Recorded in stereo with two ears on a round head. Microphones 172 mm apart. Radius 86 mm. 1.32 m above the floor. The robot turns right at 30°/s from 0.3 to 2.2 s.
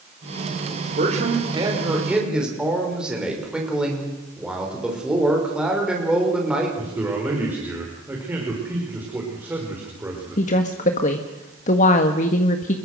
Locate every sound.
1.0 s a man speaking: 40° right, 6 m; by 6.7 s 5° right, 6 m
6.8 s a man speaking: 10° right (ahead or behind), 5 m
10.4 s a woman speaking: 40° left (ahead or behind), 1.6 m